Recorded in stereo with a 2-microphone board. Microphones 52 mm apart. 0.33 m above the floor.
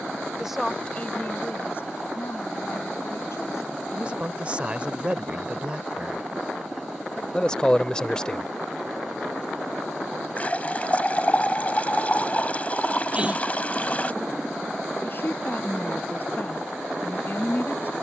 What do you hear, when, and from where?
0.4 s a woman speaking: 15° right (ahead or behind); by 3.7 s 70° left (ahead or behind)
3.9 s a man speaking: 25° right (ahead or behind)
7.3 s a man speaking: 15° left (ahead or behind)
10.4 s a running tap: 30° left (ahead or behind)
13.1 s a gasp: 25° right (ahead or behind)
15.0 s a woman speaking: 45° left (ahead or behind)